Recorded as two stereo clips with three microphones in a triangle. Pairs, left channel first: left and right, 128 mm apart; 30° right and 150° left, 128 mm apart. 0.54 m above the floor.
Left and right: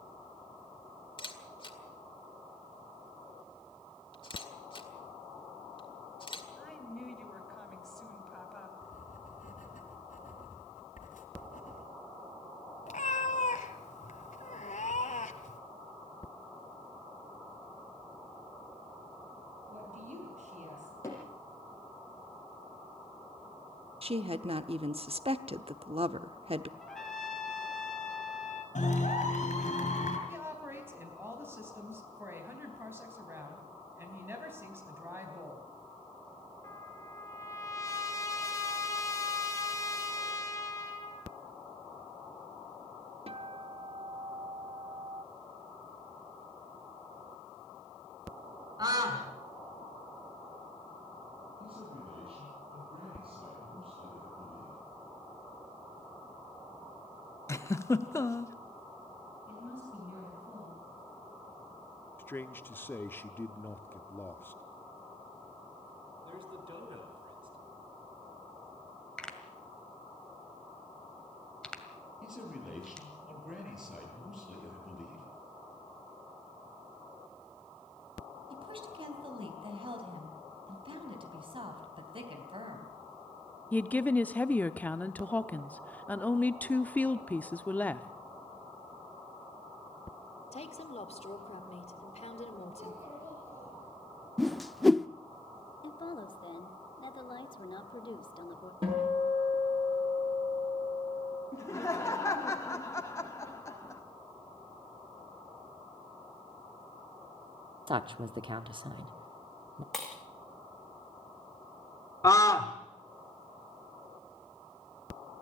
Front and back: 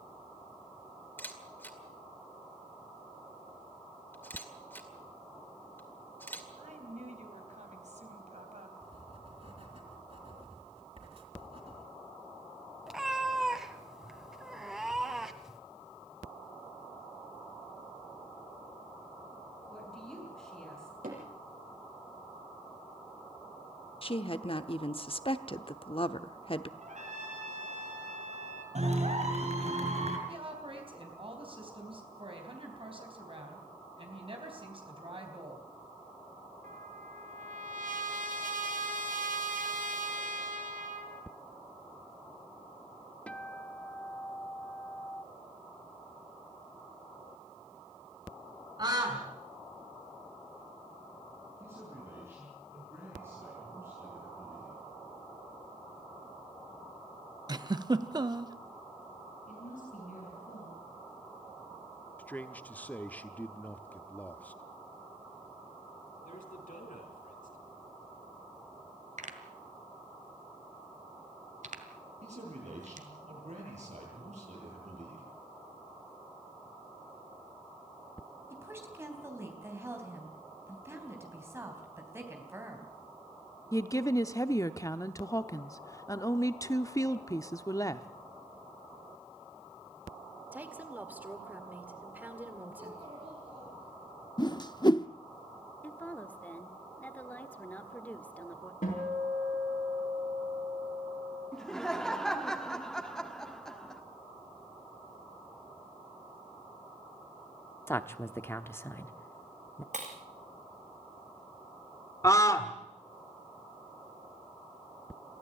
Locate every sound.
1.2 s a camera shutter: 45° left, 2 m
6.6 s a woman speaking: 175° left, 3.5 m
8.8 s writing: 110° left, 3.5 m
12.9 s a cat meowing: 65° left, 1.4 m
19.7 s a woman speaking: 115° right, 6.5 m
21.0 s hammering: 160° left, 8 m
24.0 s a woman speaking: 65° right, 0.9 m
26.8 s a trumpet: 175° left, 3.5 m
28.8 s a clap: 120° left, 5.5 m
30.3 s a woman speaking: 160° right, 4 m
36.6 s a trumpet: 155° left, 2.5 m
43.3 s a guitar: 105° right, 1.2 m
48.8 s a scream: 150° right, 5 m
51.6 s a man speaking: 135° right, 7 m
57.5 s a giggle: 135° left, 0.8 m
59.5 s a woman speaking: 15° right, 7 m
62.2 s a man speaking: 35° left, 0.9 m
66.2 s a man speaking: 40° right, 4.5 m
69.2 s a pop: 175° left, 1.9 m
72.2 s a man speaking: 175° right, 9 m
78.5 s a woman speaking: 140° right, 3.5 m
83.7 s a woman speaking: 20° left, 0.8 m
90.5 s a woman speaking: 75° left, 1.9 m
92.8 s a child speaking: 160° right, 6.5 m
94.4 s a whoosh: straight ahead, 0.5 m
95.8 s a woman speaking: 45° left, 1.4 m
98.8 s a guitar: 40° right, 7 m
101.5 s laughter: 55° left, 1.3 m
107.9 s a woman speaking: 90° right, 0.9 m
109.9 s breaking glass: 175° left, 3.5 m
112.2 s a scream: 30° left, 1.6 m